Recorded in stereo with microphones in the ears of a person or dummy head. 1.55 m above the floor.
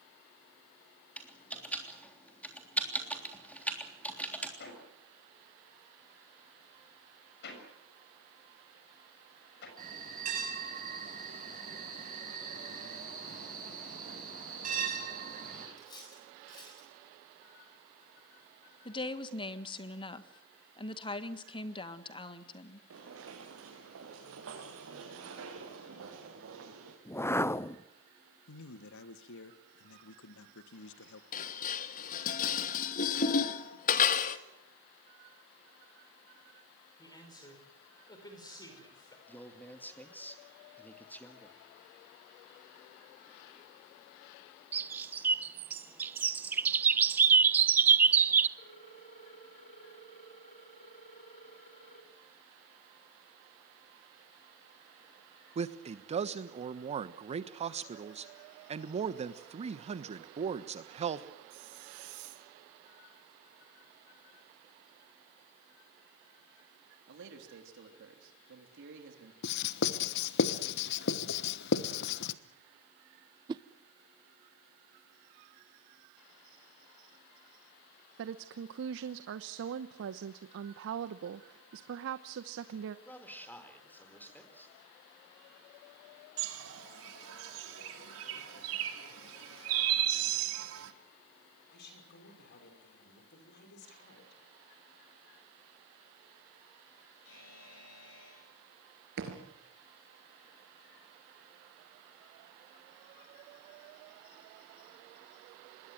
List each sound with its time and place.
1.2 s typing on a keyboard: 5° left (ahead or behind), 3.5 m
4.6 s hammering: 60° left (ahead or behind), 6.5 m
9.8 s a bell: 45° right (ahead or behind), 5.5 m
15.8 s cutlery clinking: 20° left (ahead or behind), 7 m
18.9 s a woman speaking: 25° left (ahead or behind), 1.6 m
22.9 s footsteps: 75° right (ahead or behind), 5.5 m
27.1 s a whoosh: 15° left (ahead or behind), 0.7 m
28.5 s a man speaking: 70° left (ahead or behind), 1.7 m
31.3 s dishes clattering: 40° left (ahead or behind), 1.4 m
37.0 s a man speaking: 20° left (ahead or behind), 5.5 m
39.3 s a man speaking: 10° left (ahead or behind), 2 m
44.7 s a bird: 10° right (ahead or behind), 1.0 m
48.6 s a ringtone: 40° left (ahead or behind), 2.5 m
55.5 s a man speaking: 35° right (ahead or behind), 1.2 m
61.5 s a hiss: 60° right (ahead or behind), 3.5 m
67.1 s a man speaking: 70° right (ahead or behind), 3 m
69.4 s writing: 55° left (ahead or behind), 1.1 m
73.5 s a whoosh: 25° right (ahead or behind), 0.6 m
78.2 s a woman speaking: 70° right (ahead or behind), 1.0 m
83.0 s a man speaking: 10° left (ahead or behind), 4.5 m
86.4 s a bird: 80° right, 2.5 m
91.7 s a woman speaking: 60° left (ahead or behind), 5.5 m
97.2 s a buzzer: 85° left, 8.5 m
99.2 s a thud: 65° right (ahead or behind), 3.5 m